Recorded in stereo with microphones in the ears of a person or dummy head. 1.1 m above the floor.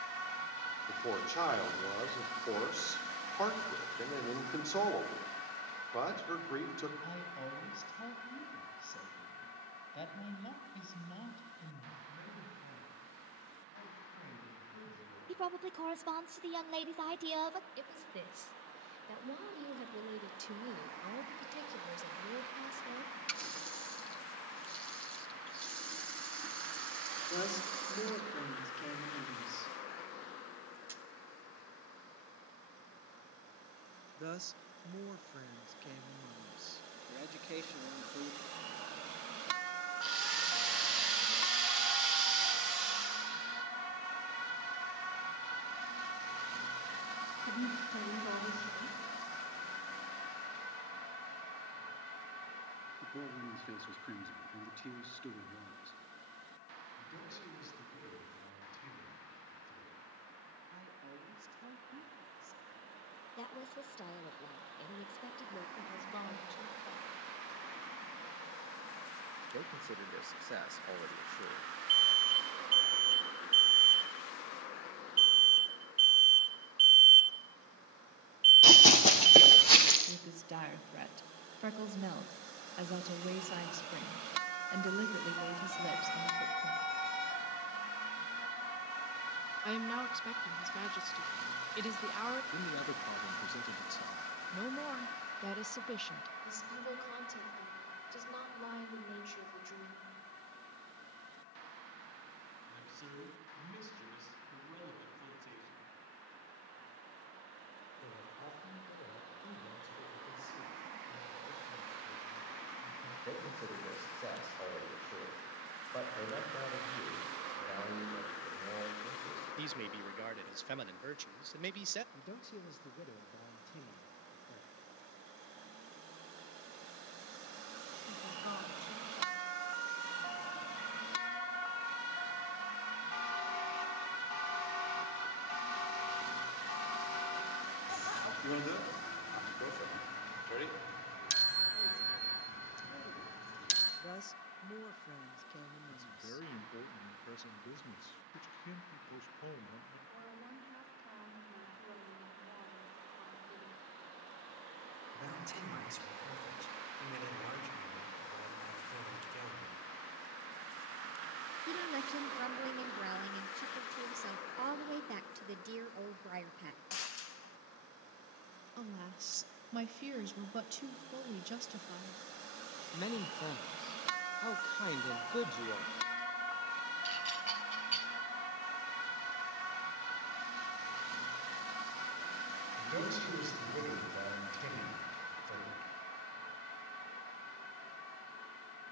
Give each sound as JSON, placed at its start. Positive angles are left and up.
{"t": 0.9, "sound": "a man speaking", "side_deg": 15, "distance_m": 3.5}
{"t": 7.0, "sound": "a woman speaking", "side_deg": 30, "distance_m": 6.5}
{"t": 12.1, "sound": "a man speaking", "side_deg": 85, "distance_m": 6.0}
{"t": 15.3, "sound": "a woman speaking", "side_deg": -25, "distance_m": 0.5}
{"t": 17.8, "sound": "a woman speaking", "side_deg": -65, "distance_m": 1.4}
{"t": 23.3, "sound": "a running tap", "side_deg": 10, "distance_m": 1.1}
{"t": 27.3, "sound": "a woman speaking", "side_deg": 45, "distance_m": 4.0}
{"t": 30.9, "sound": "a camera shutter", "side_deg": -10, "distance_m": 1.1}
{"t": 34.2, "sound": "a woman speaking", "side_deg": -50, "distance_m": 0.6}
{"t": 37.1, "sound": "a man speaking", "side_deg": -55, "distance_m": 1.1}
{"t": 40.0, "sound": "a drill", "side_deg": -5, "distance_m": 4.0}
{"t": 47.5, "sound": "a woman speaking", "side_deg": 80, "distance_m": 3.5}
{"t": 53.0, "sound": "a man speaking", "side_deg": 10, "distance_m": 2.5}
{"t": 57.0, "sound": "a man speaking", "side_deg": 50, "distance_m": 7.0}
{"t": 60.7, "sound": "a woman speaking", "side_deg": -50, "distance_m": 2.0}
{"t": 63.4, "sound": "a woman speaking", "side_deg": 25, "distance_m": 0.9}
{"t": 65.8, "sound": "a woman speaking", "side_deg": 30, "distance_m": 4.0}
{"t": 69.5, "sound": "a man speaking", "side_deg": -60, "distance_m": 0.9}
{"t": 71.9, "sound": "an alarm", "side_deg": -40, "distance_m": 1.5}
{"t": 78.6, "sound": "running footsteps", "side_deg": 45, "distance_m": 2.5}
{"t": 80.1, "sound": "a woman speaking", "side_deg": -45, "distance_m": 1.8}
{"t": 85.7, "sound": "an alarm", "side_deg": -5, "distance_m": 10.0}
{"t": 89.6, "sound": "a woman speaking", "side_deg": -5, "distance_m": 1.0}
{"t": 92.5, "sound": "a man speaking", "side_deg": 70, "distance_m": 1.0}
{"t": 94.5, "sound": "a woman speaking", "side_deg": 0, "distance_m": 0.5}
{"t": 96.4, "sound": "a woman speaking", "side_deg": 75, "distance_m": 4.5}
{"t": 102.7, "sound": "a man speaking", "side_deg": -10, "distance_m": 6.0}
{"t": 108.0, "sound": "a man speaking", "side_deg": 60, "distance_m": 3.0}
{"t": 113.2, "sound": "a man speaking", "side_deg": 15, "distance_m": 4.5}
{"t": 119.6, "sound": "a man speaking", "side_deg": -50, "distance_m": 0.5}
{"t": 122.1, "sound": "a man speaking", "side_deg": 45, "distance_m": 1.1}
{"t": 128.1, "sound": "a woman speaking", "side_deg": 75, "distance_m": 2.5}
{"t": 133.1, "sound": "a buzzer", "side_deg": 60, "distance_m": 3.0}
{"t": 137.9, "sound": "a bicycle bell", "side_deg": 65, "distance_m": 2.5}
{"t": 144.0, "sound": "a woman speaking", "side_deg": 20, "distance_m": 0.7}
{"t": 145.9, "sound": "a man speaking", "side_deg": 65, "distance_m": 1.3}
{"t": 150.1, "sound": "a woman speaking", "side_deg": -20, "distance_m": 3.5}
{"t": 155.1, "sound": "a man speaking", "side_deg": -50, "distance_m": 4.5}
{"t": 161.7, "sound": "a woman speaking", "side_deg": -45, "distance_m": 0.8}
{"t": 166.9, "sound": "a gunshot", "side_deg": 70, "distance_m": 0.6}
{"t": 168.8, "sound": "a woman speaking", "side_deg": -40, "distance_m": 0.8}
{"t": 172.9, "sound": "a man speaking", "side_deg": 25, "distance_m": 0.6}
{"t": 177.1, "sound": "dishes clattering", "side_deg": 40, "distance_m": 3.0}
{"t": 182.8, "sound": "a man speaking", "side_deg": -45, "distance_m": 7.5}